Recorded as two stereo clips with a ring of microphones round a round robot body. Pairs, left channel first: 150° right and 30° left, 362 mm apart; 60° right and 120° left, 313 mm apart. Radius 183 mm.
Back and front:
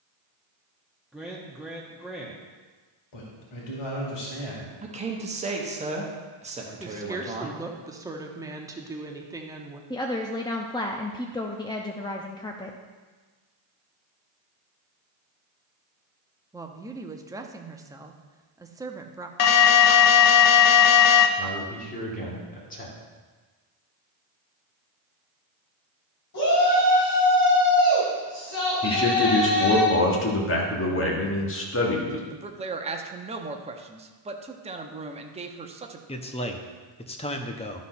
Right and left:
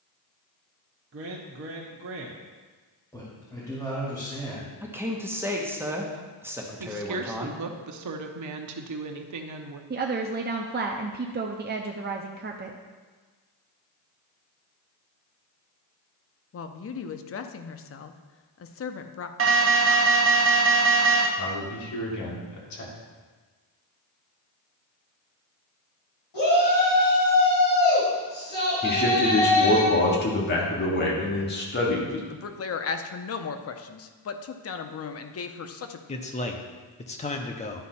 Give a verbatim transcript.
Grant, grant, grant. But I do not understand. I came to say, sir, the You secretary went scarcely on. look the sort of man to do anything unwise. The others lay down flat and peeped over the edge of the rising carpet. While Beauty was dressing herself, a servant brought... I will be here again at ten. He shifted his forepaws to the back of the wagon and studied the... The bricklayer asked her no more questions, but took down a broom and gave her such a... It's late. It's time to go.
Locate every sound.
1.1 s a man speaking: 120° left, 1.0 m
3.1 s a man speaking: 145° right, 2 m
4.8 s a man speaking: 50° left, 1.2 m
6.8 s a woman speaking: 110° left, 0.9 m
9.9 s a woman speaking: 140° left, 0.5 m
16.5 s a woman speaking: 45° right, 0.7 m
19.4 s an alarm: 175° left, 0.6 m
21.4 s a man speaking: 85° right, 2 m
26.3 s a shout: 90° right, 4 m
28.8 s a man speaking: 105° right, 1.5 m
32.3 s a man speaking: 40° right, 0.8 m
36.1 s a man speaking: 95° right, 0.7 m